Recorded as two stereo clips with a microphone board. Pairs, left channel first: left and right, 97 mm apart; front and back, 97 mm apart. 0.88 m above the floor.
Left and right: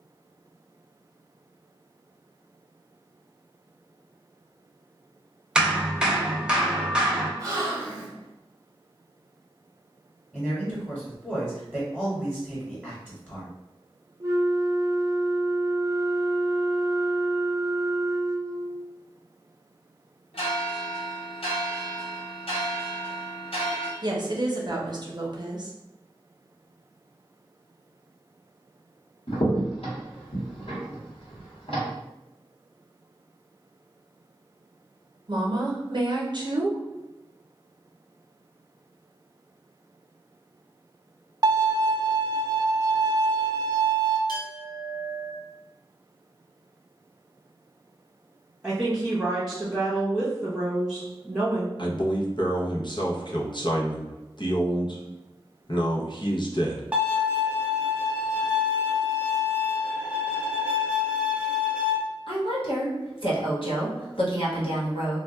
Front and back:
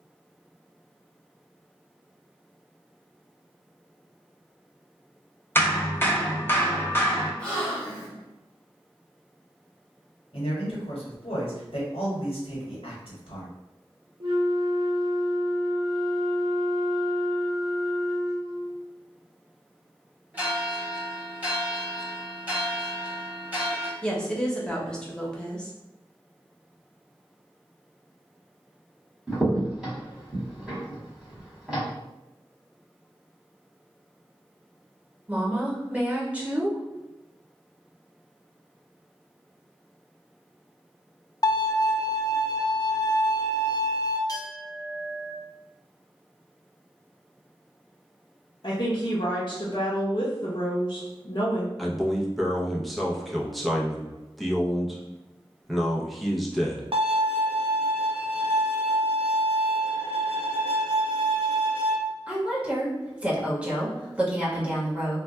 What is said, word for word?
In their intercourse with boys, they always take the active part. Yes, it is about Mister Lopez. Mama, may I too? I think he rides to battle with the Rose, knowing. I believe Barrow himself killed Simon, the old... No, he is dead. I wonder, said Ojo, looking up and down the road.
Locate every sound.
5.5 s hammering: 20° right, 0.6 m
7.4 s a gasp: 70° right, 1.0 m
10.3 s a man speaking: 5° left, 1.1 m
14.2 s a flute: 145° right, 0.5 m
20.3 s a bell: 105° left, 1.1 m
24.0 s a woman speaking: 80° right, 0.7 m
29.3 s a crack: 95° left, 1.2 m
35.3 s a woman speaking: 110° right, 0.8 m
41.4 s a violin: 45° right, 0.5 m
44.3 s a clink: 50° left, 0.7 m
48.6 s a woman speaking: 5° right, 0.6 m
51.8 s a man speaking: 90° left, 0.6 m
56.9 s a violin: 165° right, 0.7 m
62.3 s a woman speaking: 105° left, 1.0 m